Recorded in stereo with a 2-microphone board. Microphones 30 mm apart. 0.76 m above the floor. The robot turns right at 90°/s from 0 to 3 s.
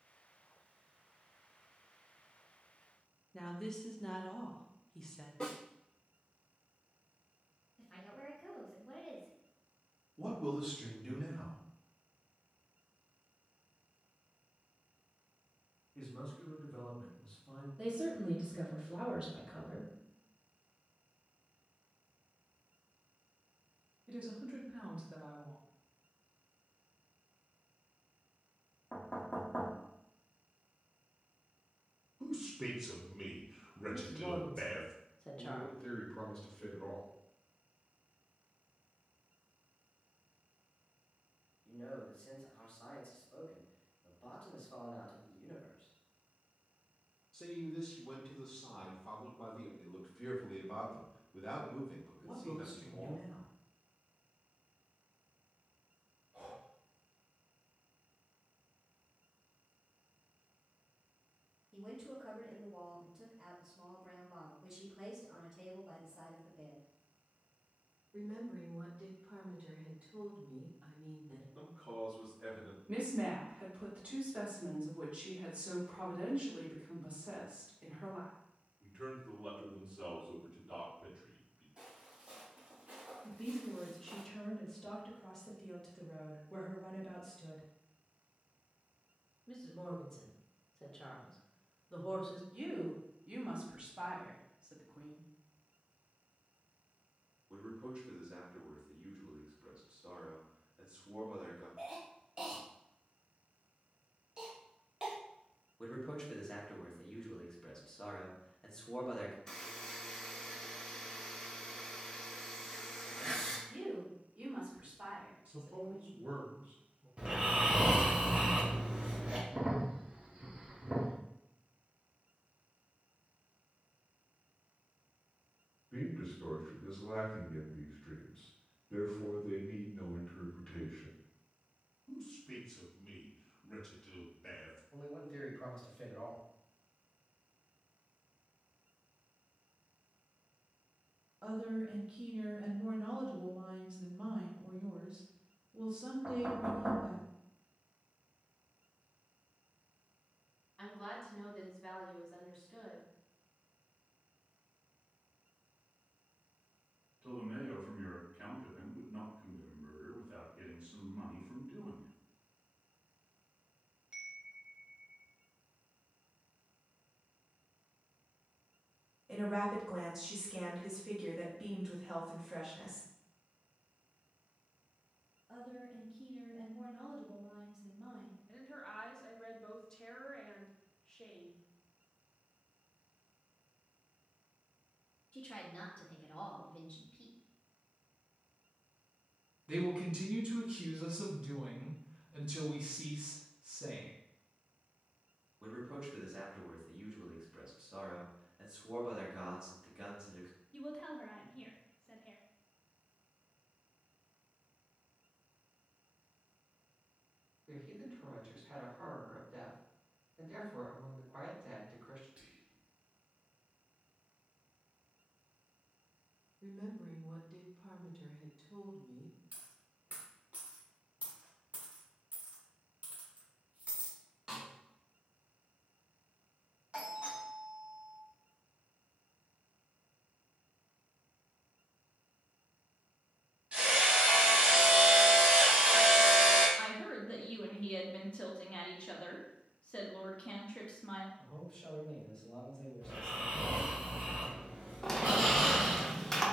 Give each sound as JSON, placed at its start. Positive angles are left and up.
{"t": 3.3, "sound": "a woman speaking", "side_deg": 15, "distance_m": 0.5}
{"t": 5.4, "sound": "a snare drum", "side_deg": 25, "distance_m": 1.2}
{"t": 7.8, "sound": "a woman speaking", "side_deg": 10, "distance_m": 0.8}
{"t": 10.2, "sound": "a man speaking", "side_deg": -10, "distance_m": 1.3}
{"t": 15.9, "sound": "a man speaking", "side_deg": 25, "distance_m": 1.0}
{"t": 17.8, "sound": "a woman speaking", "side_deg": -30, "distance_m": 1.5}
{"t": 24.1, "sound": "a woman speaking", "side_deg": -45, "distance_m": 0.9}
{"t": 28.9, "sound": "knocking", "side_deg": 50, "distance_m": 0.8}
{"t": 32.2, "sound": "a man speaking", "side_deg": -15, "distance_m": 0.6}
{"t": 33.9, "sound": "a woman speaking", "side_deg": 35, "distance_m": 0.6}
{"t": 35.4, "sound": "a man speaking", "side_deg": 25, "distance_m": 1.1}
{"t": 41.6, "sound": "a man speaking", "side_deg": 50, "distance_m": 1.1}
{"t": 47.3, "sound": "a man speaking", "side_deg": 25, "distance_m": 0.6}
{"t": 49.8, "sound": "a man speaking", "side_deg": 10, "distance_m": 1.0}
{"t": 52.2, "sound": "a man speaking", "side_deg": -30, "distance_m": 1.6}
{"t": 56.3, "sound": "breathing", "side_deg": -85, "distance_m": 1.7}
{"t": 61.7, "sound": "a woman speaking", "side_deg": -15, "distance_m": 1.1}
{"t": 68.1, "sound": "a woman speaking", "side_deg": -60, "distance_m": 1.4}
{"t": 71.5, "sound": "a man speaking", "side_deg": -35, "distance_m": 1.8}
{"t": 72.9, "sound": "a woman speaking", "side_deg": -55, "distance_m": 1.4}
{"t": 78.8, "sound": "a man speaking", "side_deg": -45, "distance_m": 1.9}
{"t": 81.8, "sound": "footsteps", "side_deg": -25, "distance_m": 1.8}
{"t": 83.2, "sound": "a woman speaking", "side_deg": 10, "distance_m": 0.8}
{"t": 89.5, "sound": "a woman speaking", "side_deg": 15, "distance_m": 0.7}
{"t": 92.5, "sound": "a woman speaking", "side_deg": -45, "distance_m": 0.8}
{"t": 97.5, "sound": "a man speaking", "side_deg": -40, "distance_m": 1.1}
{"t": 101.8, "sound": "a cough", "side_deg": -30, "distance_m": 0.8}
{"t": 105.8, "sound": "a man speaking", "side_deg": 20, "distance_m": 0.7}
{"t": 109.5, "sound": "a buzzer", "side_deg": 20, "distance_m": 1.1}
{"t": 113.7, "sound": "a woman speaking", "side_deg": -55, "distance_m": 1.7}
{"t": 115.5, "sound": "a man speaking", "side_deg": -65, "distance_m": 1.5}
{"t": 117.2, "sound": "snoring", "side_deg": -45, "distance_m": 0.9}
{"t": 119.5, "sound": "a crack", "side_deg": -45, "distance_m": 0.7}
{"t": 125.9, "sound": "a man speaking", "side_deg": 25, "distance_m": 1.3}
{"t": 132.1, "sound": "a man speaking", "side_deg": 20, "distance_m": 1.3}
{"t": 134.9, "sound": "a man speaking", "side_deg": 35, "distance_m": 1.2}
{"t": 141.4, "sound": "a woman speaking", "side_deg": -35, "distance_m": 0.9}
{"t": 146.2, "sound": "knocking", "side_deg": -20, "distance_m": 1.5}
{"t": 150.8, "sound": "a woman speaking", "side_deg": 20, "distance_m": 1.1}
{"t": 157.2, "sound": "a man speaking", "side_deg": -60, "distance_m": 1.5}
{"t": 164.1, "sound": "a chime", "side_deg": -25, "distance_m": 0.7}
{"t": 169.3, "sound": "a woman speaking", "side_deg": -15, "distance_m": 1.0}
{"t": 175.5, "sound": "a woman speaking", "side_deg": -20, "distance_m": 1.1}
{"t": 178.5, "sound": "a woman speaking", "side_deg": 20, "distance_m": 0.6}
{"t": 185.3, "sound": "a woman speaking", "side_deg": 50, "distance_m": 0.7}
{"t": 189.7, "sound": "a man speaking", "side_deg": -40, "distance_m": 1.1}
{"t": 195.6, "sound": "a man speaking", "side_deg": -25, "distance_m": 1.1}
{"t": 200.7, "sound": "a woman speaking", "side_deg": 30, "distance_m": 0.6}
{"t": 207.7, "sound": "a man speaking", "side_deg": -40, "distance_m": 1.8}
{"t": 212.4, "sound": "whispering", "side_deg": -50, "distance_m": 0.9}
{"t": 216.6, "sound": "a woman speaking", "side_deg": -10, "distance_m": 1.0}
{"t": 219.5, "sound": "a dropped coin", "side_deg": -80, "distance_m": 1.1}
{"t": 224.5, "sound": "a snare drum", "side_deg": -20, "distance_m": 1.1}
{"t": 226.9, "sound": "a doorbell", "side_deg": -40, "distance_m": 1.4}
{"t": 233.7, "sound": "hammering", "side_deg": -45, "distance_m": 1.2}
{"t": 236.8, "sound": "a woman speaking", "side_deg": 40, "distance_m": 0.7}
{"t": 241.4, "sound": "a man speaking", "side_deg": 25, "distance_m": 1.3}
{"t": 243.0, "sound": "snoring", "side_deg": -85, "distance_m": 1.5}
{"t": 245.0, "sound": "a squeak", "side_deg": 10, "distance_m": 0.5}